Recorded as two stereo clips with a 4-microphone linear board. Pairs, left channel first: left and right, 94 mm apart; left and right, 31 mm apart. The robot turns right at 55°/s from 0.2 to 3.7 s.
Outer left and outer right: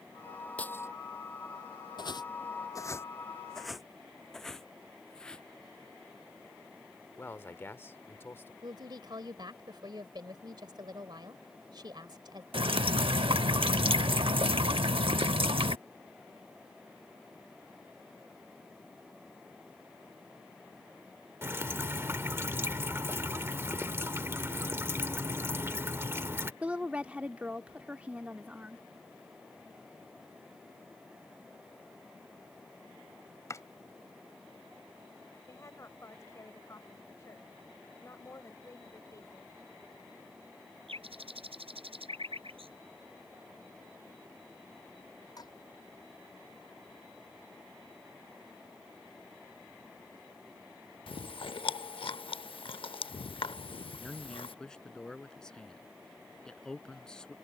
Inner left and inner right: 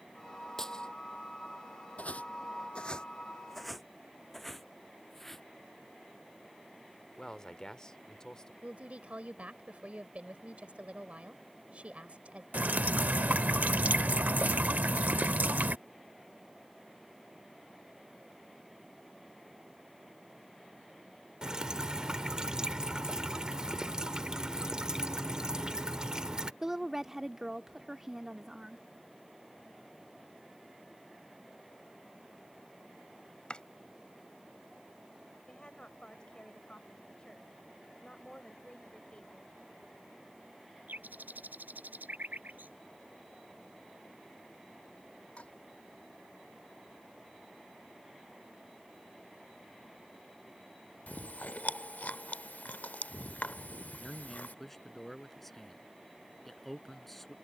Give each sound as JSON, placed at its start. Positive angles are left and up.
{"t": 0.6, "sound": "breaking glass", "side_deg": 15}
{"t": 2.0, "sound": "footsteps", "side_deg": 55}
{"t": 7.2, "sound": "a man speaking", "side_deg": 25}
{"t": 8.6, "sound": "a woman speaking", "side_deg": -50}
{"t": 12.5, "sound": "dripping", "side_deg": -70}
{"t": 21.4, "sound": "dripping", "side_deg": -25}
{"t": 26.6, "sound": "a woman speaking", "side_deg": -15}
{"t": 33.5, "sound": "chopping", "side_deg": 35}
{"t": 35.5, "sound": "a woman speaking", "side_deg": 30}
{"t": 40.9, "sound": "a bird", "side_deg": -85}
{"t": 45.4, "sound": "dishes clattering", "side_deg": 45}
{"t": 51.1, "sound": "chewing", "side_deg": 70}
{"t": 53.9, "sound": "a man speaking", "side_deg": 5}